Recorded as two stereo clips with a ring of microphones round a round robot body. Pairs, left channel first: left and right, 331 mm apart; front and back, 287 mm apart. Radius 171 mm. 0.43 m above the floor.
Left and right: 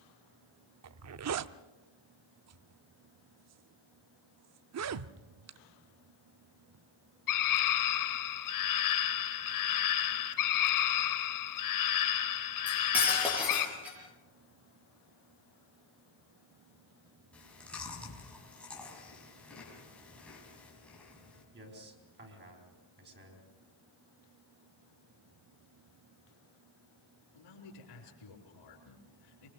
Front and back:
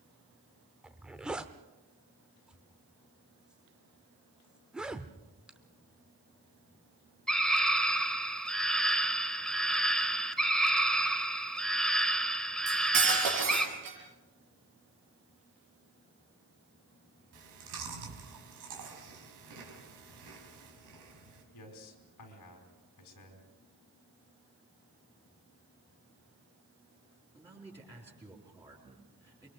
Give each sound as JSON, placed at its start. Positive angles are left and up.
{"t": 0.8, "sound": "a zipper", "azimuth_deg": -95, "distance_m": 0.6}
{"t": 7.3, "sound": "a scream", "azimuth_deg": 85, "distance_m": 2.5}
{"t": 12.7, "sound": "cutlery clinking", "azimuth_deg": -175, "distance_m": 6.5}
{"t": 17.3, "sound": "chewing", "azimuth_deg": 175, "distance_m": 4.5}
{"t": 21.5, "sound": "a man speaking", "azimuth_deg": -30, "distance_m": 4.5}
{"t": 27.3, "sound": "a man speaking", "azimuth_deg": 105, "distance_m": 5.0}